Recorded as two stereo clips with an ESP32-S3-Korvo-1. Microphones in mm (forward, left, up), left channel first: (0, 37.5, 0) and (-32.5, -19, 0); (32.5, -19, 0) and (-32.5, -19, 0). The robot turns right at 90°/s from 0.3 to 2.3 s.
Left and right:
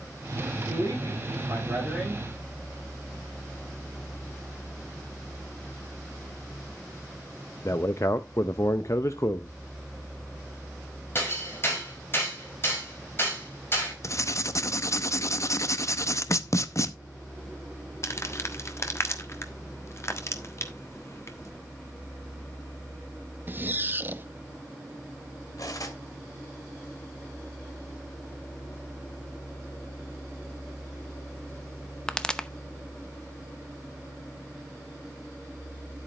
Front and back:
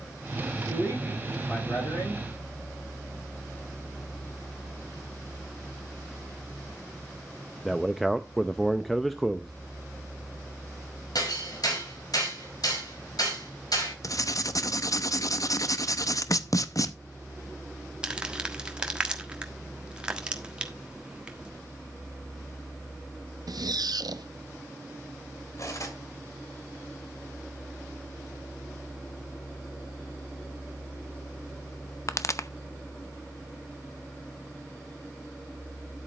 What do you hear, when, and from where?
0.7 s a man speaking: 155° right, 6.5 m; by 2.2 s 15° right, 6.5 m
7.7 s a man speaking: 85° left, 0.5 m
11.2 s hammering: 5° left, 5 m
14.0 s writing: 25° left, 0.7 m
18.0 s crumpling: 105° left, 1.3 m
23.5 s a squeak: straight behind, 0.6 m
25.6 s cutlery clinking: 35° left, 2 m
32.1 s a pop: 15° right, 0.6 m